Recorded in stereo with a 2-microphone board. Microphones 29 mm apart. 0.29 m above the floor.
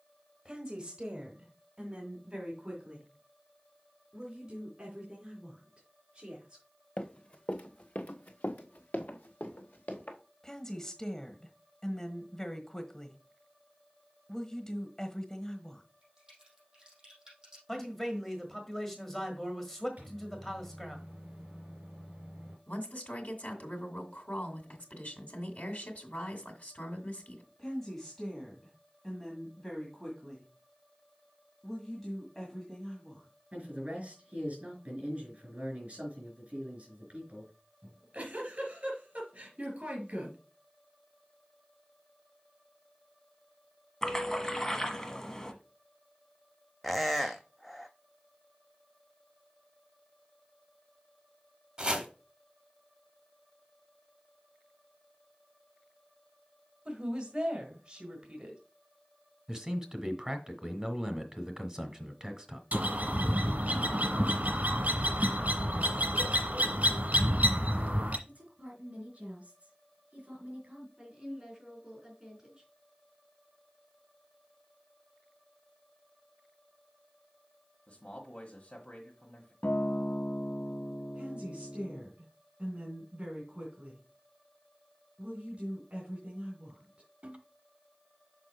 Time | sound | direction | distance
0.5 | a woman speaking | 25° right (ahead or behind) | 1.2 m
7.0 | running footsteps | 35° left (ahead or behind) | 1.0 m
10.4 | a woman speaking | 25° left (ahead or behind) | 1.2 m
16.0 | a crack | 20° right (ahead or behind) | 4 m
17.7 | a man speaking | 10° left (ahead or behind) | 1.4 m
20.0 | a microwave | 60° right (ahead or behind) | 3 m
22.7 | a woman speaking | 60° left (ahead or behind) | 2 m
27.6 | a woman speaking | 5° left (ahead or behind) | 1.8 m
33.5 | a man speaking | 50° right (ahead or behind) | 4 m
37.8 | a giggle | 50° right (ahead or behind) | 3 m
44.0 | a splash | 15° left (ahead or behind) | 1.1 m
46.8 | a squeak | 5° right (ahead or behind) | 0.7 m
51.8 | chopping | 30° right (ahead or behind) | 1.4 m
56.9 | a woman speaking | 30° right (ahead or behind) | 1.7 m
59.5 | a man speaking | 15° right (ahead or behind) | 0.9 m
62.7 | a bird | 65° right (ahead or behind) | 1.3 m
68.3 | a woman speaking | 50° right (ahead or behind) | 4 m
71.0 | a woman speaking | 20° right (ahead or behind) | 4 m
77.9 | a man speaking | 45° left (ahead or behind) | 1.4 m
79.6 | a guitar | 70° left (ahead or behind) | 0.6 m
81.1 | a woman speaking | 40° right (ahead or behind) | 3 m
87.2 | a toilet flushing | 45° right (ahead or behind) | 0.8 m